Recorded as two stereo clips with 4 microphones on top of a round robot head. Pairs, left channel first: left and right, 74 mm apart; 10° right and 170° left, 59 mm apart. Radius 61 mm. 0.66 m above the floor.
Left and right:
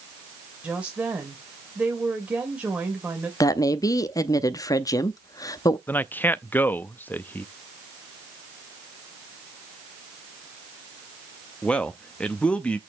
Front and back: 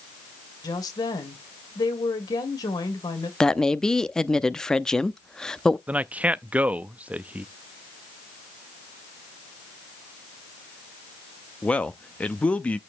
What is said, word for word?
Just then, they were again joined by Mephibosheth. That may be, admitted Fred Jim, but... Then I can't go, said he. Well, it will be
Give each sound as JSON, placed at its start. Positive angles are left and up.
{"t": 0.6, "sound": "a woman speaking", "azimuth_deg": -15, "distance_m": 2.5}
{"t": 3.4, "sound": "a woman speaking", "azimuth_deg": 65, "distance_m": 0.7}
{"t": 5.9, "sound": "a man speaking", "azimuth_deg": 130, "distance_m": 0.5}
{"t": 11.6, "sound": "a man speaking", "azimuth_deg": 35, "distance_m": 0.8}